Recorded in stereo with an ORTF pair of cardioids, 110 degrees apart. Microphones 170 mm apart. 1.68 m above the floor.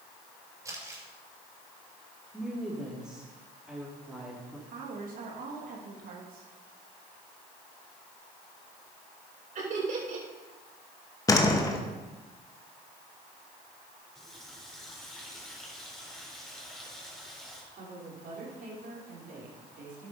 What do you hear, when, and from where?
0.7 s crumpling: 20° right, 5.5 m
2.3 s a woman speaking: 5° right, 4 m
4.7 s a woman speaking: 55° right, 3 m
9.6 s laughter: 50° right, 7 m
11.3 s a door slam: 20° left, 1.9 m
14.2 s a running tap: 5° left, 4.5 m
17.7 s a woman speaking: 55° right, 6 m